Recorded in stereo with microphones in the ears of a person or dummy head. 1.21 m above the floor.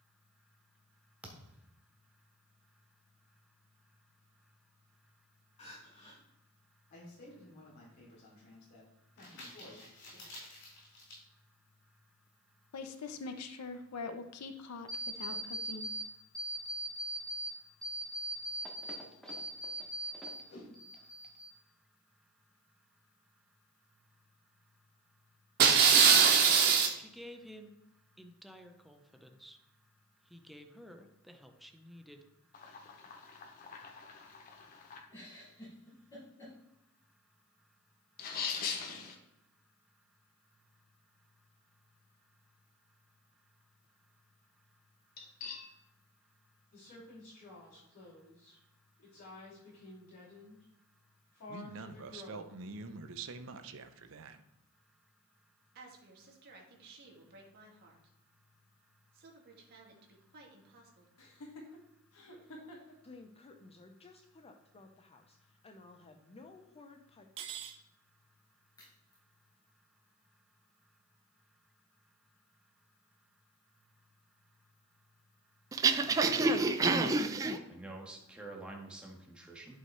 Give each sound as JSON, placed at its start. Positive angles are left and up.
{"t": 1.2, "sound": "a thud", "side_deg": -10, "distance_m": 1.1}
{"t": 5.6, "sound": "crying", "side_deg": 35, "distance_m": 3.0}
{"t": 6.9, "sound": "a man speaking", "side_deg": 50, "distance_m": 3.0}
{"t": 9.2, "sound": "crumpling", "side_deg": 55, "distance_m": 5.0}
{"t": 12.7, "sound": "a woman speaking", "side_deg": 90, "distance_m": 0.8}
{"t": 14.9, "sound": "an alarm clock", "side_deg": 0, "distance_m": 1.3}
{"t": 20.5, "sound": "a whoosh", "side_deg": 50, "distance_m": 3.0}
{"t": 25.6, "sound": "breaking glass", "side_deg": -55, "distance_m": 1.1}
{"t": 27.0, "sound": "a woman speaking", "side_deg": 0, "distance_m": 0.8}
{"t": 32.5, "sound": "boiling", "side_deg": 45, "distance_m": 1.4}
{"t": 35.1, "sound": "a giggle", "side_deg": 20, "distance_m": 5.0}
{"t": 38.2, "sound": "a sneeze", "side_deg": 50, "distance_m": 1.8}
{"t": 45.2, "sound": "cutlery clinking", "side_deg": 45, "distance_m": 1.7}
{"t": 46.7, "sound": "a woman speaking", "side_deg": 50, "distance_m": 5.0}
{"t": 51.5, "sound": "a man speaking", "side_deg": -70, "distance_m": 0.8}
{"t": 55.8, "sound": "a woman speaking", "side_deg": -55, "distance_m": 2.5}
{"t": 61.2, "sound": "laughter", "side_deg": 75, "distance_m": 2.0}
{"t": 63.0, "sound": "a woman speaking", "side_deg": 30, "distance_m": 0.8}
{"t": 67.4, "sound": "cutlery clinking", "side_deg": -35, "distance_m": 0.5}
{"t": 68.8, "sound": "a crack", "side_deg": 20, "distance_m": 3.5}
{"t": 75.7, "sound": "throat clearing", "side_deg": -20, "distance_m": 0.6}
{"t": 77.7, "sound": "a man speaking", "side_deg": -5, "distance_m": 1.6}